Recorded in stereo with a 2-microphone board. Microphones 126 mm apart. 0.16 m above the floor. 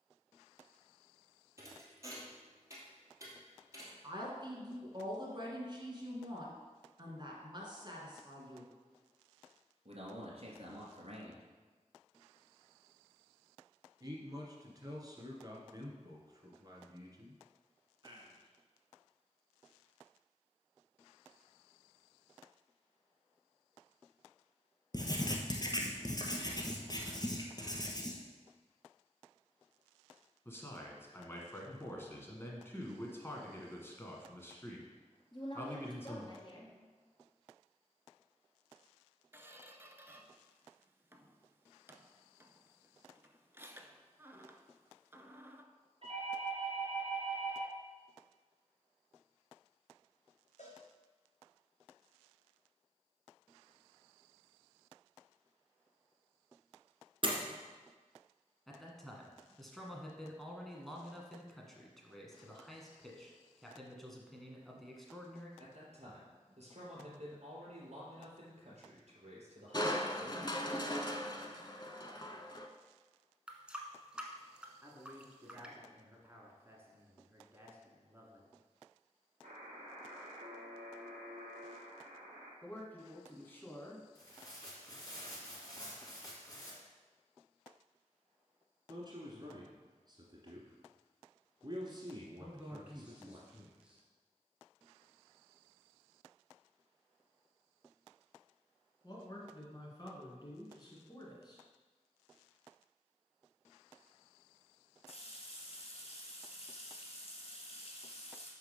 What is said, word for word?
I'll feed you all the bread and cheese you want, and that must satisfy you. We don't want to chase that monster around. Ain't much to tell, sir, about them folks, replied the agent. Besides, I might frighten horses, and then, too, it's hard to get a good start from the street. You will not Probably be able to some... my dear. At that time, Nostromo had been already long enough in the country to raise to the highest pitch Captain Mitchell's opinion of the extraordinary. At that time, Nostromo had been already long enough in the country to raise to the highest pitch. I believe she got it in her power faster than her dastardly lovely. The work people, to be sure. Belcher was right, said the Duke. We'll see what the Marquis is watching. What work did my father do to support us?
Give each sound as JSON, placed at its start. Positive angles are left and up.
{"t": 1.6, "sound": "a thud", "side_deg": -25, "distance_m": 2.5}
{"t": 4.0, "sound": "a woman speaking", "side_deg": -40, "distance_m": 1.9}
{"t": 9.8, "sound": "a man speaking", "side_deg": -55, "distance_m": 2.0}
{"t": 14.0, "sound": "a man speaking", "side_deg": -30, "distance_m": 1.7}
{"t": 18.0, "sound": "a man speaking", "side_deg": -35, "distance_m": 2.0}
{"t": 24.9, "sound": "writing", "side_deg": 30, "distance_m": 1.1}
{"t": 30.4, "sound": "a man speaking", "side_deg": 20, "distance_m": 1.4}
{"t": 35.3, "sound": "a woman speaking", "side_deg": 40, "distance_m": 2.5}
{"t": 39.3, "sound": "a squeak", "side_deg": -20, "distance_m": 0.6}
{"t": 46.0, "sound": "a doorbell", "side_deg": -45, "distance_m": 3.0}
{"t": 50.6, "sound": "a cowbell", "side_deg": 70, "distance_m": 2.0}
{"t": 57.2, "sound": "a door slam", "side_deg": -45, "distance_m": 1.5}
{"t": 58.7, "sound": "a man speaking", "side_deg": 0, "distance_m": 1.4}
{"t": 65.6, "sound": "a man speaking", "side_deg": -60, "distance_m": 3.0}
{"t": 69.7, "sound": "crushing", "side_deg": 35, "distance_m": 0.7}
{"t": 73.5, "sound": "a running tap", "side_deg": -10, "distance_m": 0.9}
{"t": 74.8, "sound": "a man speaking", "side_deg": -20, "distance_m": 1.5}
{"t": 79.4, "sound": "a buzzer", "side_deg": -60, "distance_m": 4.0}
{"t": 82.6, "sound": "a man speaking", "side_deg": 15, "distance_m": 1.1}
{"t": 84.2, "sound": "tearing paper", "side_deg": 35, "distance_m": 2.5}
{"t": 88.9, "sound": "a man speaking", "side_deg": -35, "distance_m": 1.4}
{"t": 92.4, "sound": "a man speaking", "side_deg": -10, "distance_m": 1.3}
{"t": 99.0, "sound": "a man speaking", "side_deg": 35, "distance_m": 2.0}
{"t": 105.1, "sound": "a running tap", "side_deg": 55, "distance_m": 2.0}